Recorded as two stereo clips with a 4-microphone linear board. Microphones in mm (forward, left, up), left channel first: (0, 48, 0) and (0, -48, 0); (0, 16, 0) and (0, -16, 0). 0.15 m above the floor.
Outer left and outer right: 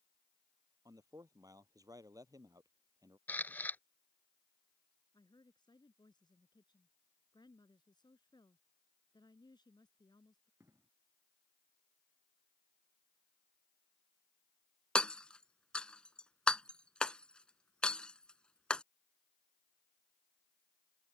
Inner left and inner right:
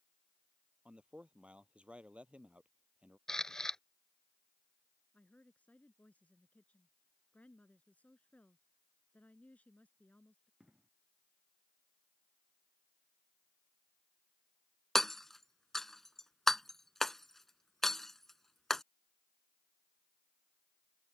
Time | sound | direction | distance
0.8 | a man speaking | 35° right (ahead or behind) | ?
3.3 | a camera shutter | 20° left (ahead or behind) | ?
5.1 | a woman speaking | 50° left (ahead or behind) | ?
10.6 | an explosion | 25° right (ahead or behind) | ?
14.9 | hammering | 10° left (ahead or behind) | ?